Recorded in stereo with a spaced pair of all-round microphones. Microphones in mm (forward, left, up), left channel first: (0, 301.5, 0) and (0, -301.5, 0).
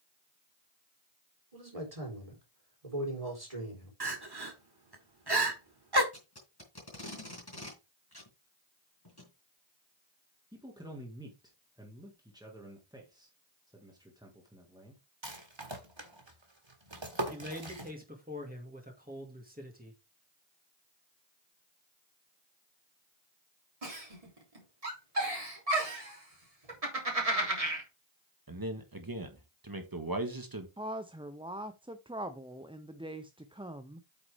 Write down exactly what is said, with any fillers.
What is my time limit? Avoiding all straining. People could only meet and look each other in the face, said Mister Templeton at length. He laid the case before him with a cold lucidity. And then again, to make the wisest of cause her lots of trouble in the days to come,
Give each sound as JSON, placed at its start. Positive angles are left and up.
{"t": 1.5, "sound": "a man speaking", "side_deg": -80, "distance_m": 4.0}
{"t": 4.0, "sound": "crying", "side_deg": -40, "distance_m": 1.6}
{"t": 6.1, "sound": "tape being pulled", "side_deg": 40, "distance_m": 3.5}
{"t": 10.5, "sound": "a man speaking", "side_deg": -5, "distance_m": 1.9}
{"t": 15.2, "sound": "a rattle", "side_deg": -50, "distance_m": 1.6}
{"t": 17.3, "sound": "a man speaking", "side_deg": -15, "distance_m": 2.0}
{"t": 23.8, "sound": "a giggle", "side_deg": -80, "distance_m": 3.5}
{"t": 28.5, "sound": "a man speaking", "side_deg": -35, "distance_m": 1.3}
{"t": 30.8, "sound": "a woman speaking", "side_deg": -10, "distance_m": 0.6}